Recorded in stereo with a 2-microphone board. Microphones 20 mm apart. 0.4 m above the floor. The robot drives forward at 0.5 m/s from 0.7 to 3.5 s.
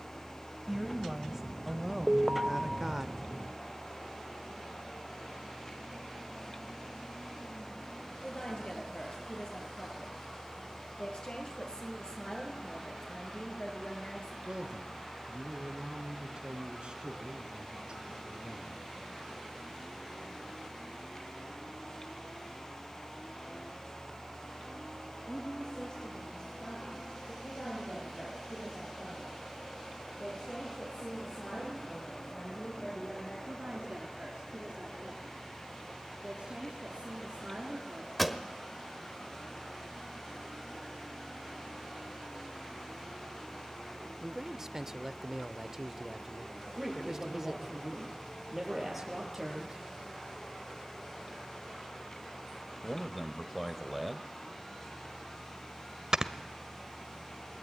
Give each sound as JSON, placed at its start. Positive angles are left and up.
{"t": 0.7, "sound": "a woman speaking", "side_deg": -10, "distance_m": 1.7}
{"t": 2.1, "sound": "an alarm", "side_deg": -55, "distance_m": 1.5}
{"t": 8.2, "sound": "a woman speaking", "side_deg": 50, "distance_m": 8.0}
{"t": 14.4, "sound": "a man speaking", "side_deg": -45, "distance_m": 4.5}
{"t": 25.3, "sound": "a woman speaking", "side_deg": 30, "distance_m": 9.0}
{"t": 27.4, "sound": "a woman speaking", "side_deg": 50, "distance_m": 9.5}
{"t": 33.5, "sound": "a woman speaking", "side_deg": -65, "distance_m": 4.5}
{"t": 38.2, "sound": "a pop", "side_deg": 0, "distance_m": 1.4}
{"t": 44.2, "sound": "a man speaking", "side_deg": -25, "distance_m": 0.8}
{"t": 46.7, "sound": "a man speaking", "side_deg": -5, "distance_m": 9.0}
{"t": 52.8, "sound": "a man speaking", "side_deg": -10, "distance_m": 1.3}
{"t": 56.1, "sound": "snoring", "side_deg": -40, "distance_m": 1.0}